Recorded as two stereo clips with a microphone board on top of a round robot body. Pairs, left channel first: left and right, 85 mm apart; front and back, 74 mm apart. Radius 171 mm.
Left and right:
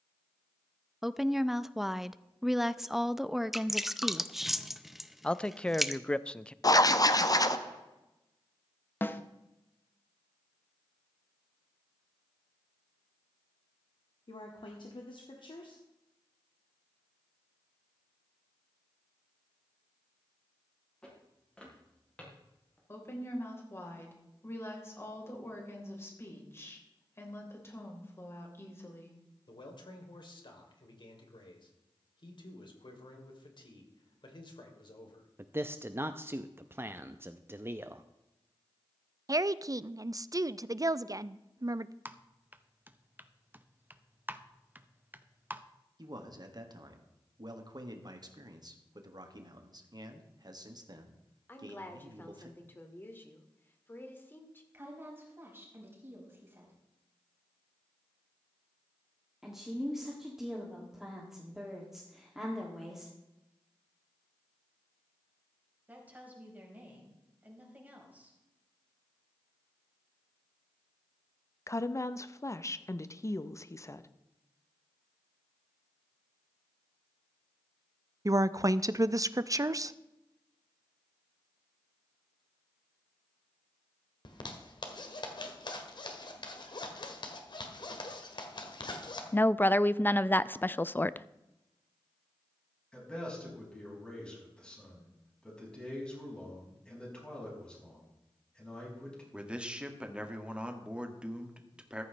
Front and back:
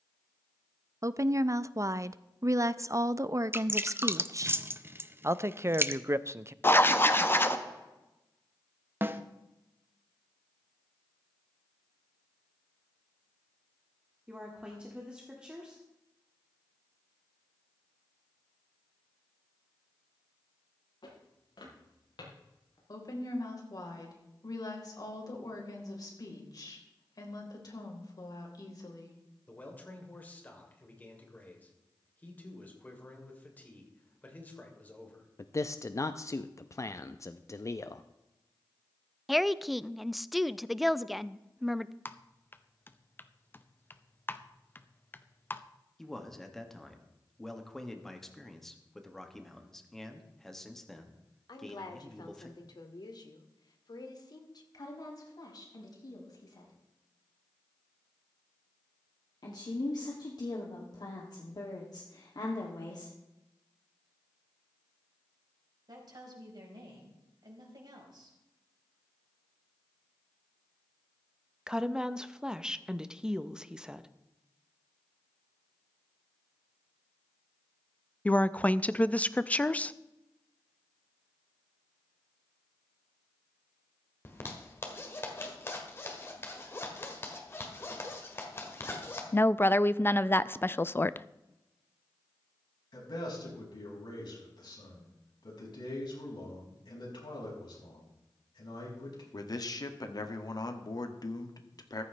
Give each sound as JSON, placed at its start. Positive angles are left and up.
{"t": 1.0, "sound": "a woman speaking", "azimuth_deg": -175, "distance_m": 0.7}
{"t": 3.5, "sound": "dripping", "azimuth_deg": -175, "distance_m": 0.8}
{"t": 5.2, "sound": "a man speaking", "azimuth_deg": 160, "distance_m": 0.7}
{"t": 6.6, "sound": "writing", "azimuth_deg": 55, "distance_m": 0.9}
{"t": 9.0, "sound": "a snare drum", "azimuth_deg": 140, "distance_m": 1.1}
{"t": 14.3, "sound": "a woman speaking", "azimuth_deg": 105, "distance_m": 1.9}
{"t": 21.0, "sound": "footsteps", "azimuth_deg": 10, "distance_m": 7.0}
{"t": 22.9, "sound": "a woman speaking", "azimuth_deg": 30, "distance_m": 3.5}
{"t": 29.5, "sound": "a man speaking", "azimuth_deg": 65, "distance_m": 3.0}
{"t": 35.4, "sound": "a man speaking", "azimuth_deg": -35, "distance_m": 0.7}
{"t": 39.3, "sound": "a woman speaking", "azimuth_deg": -90, "distance_m": 0.6}
{"t": 42.0, "sound": "typing on a keyboard", "azimuth_deg": -40, "distance_m": 1.0}
{"t": 46.0, "sound": "a man speaking", "azimuth_deg": -85, "distance_m": 1.7}
{"t": 51.5, "sound": "a woman speaking", "azimuth_deg": 25, "distance_m": 2.0}
{"t": 54.7, "sound": "a woman speaking", "azimuth_deg": -25, "distance_m": 5.0}
{"t": 59.4, "sound": "a woman speaking", "azimuth_deg": -5, "distance_m": 2.0}
{"t": 65.9, "sound": "a woman speaking", "azimuth_deg": -160, "distance_m": 4.5}
{"t": 71.7, "sound": "a woman speaking", "azimuth_deg": 105, "distance_m": 0.9}
{"t": 78.2, "sound": "a woman speaking", "azimuth_deg": -65, "distance_m": 0.7}
{"t": 84.2, "sound": "a zipper", "azimuth_deg": 60, "distance_m": 1.7}
{"t": 89.3, "sound": "a woman speaking", "azimuth_deg": 35, "distance_m": 0.6}
{"t": 92.9, "sound": "a man speaking", "azimuth_deg": 10, "distance_m": 5.5}
{"t": 99.3, "sound": "a man speaking", "azimuth_deg": -15, "distance_m": 1.8}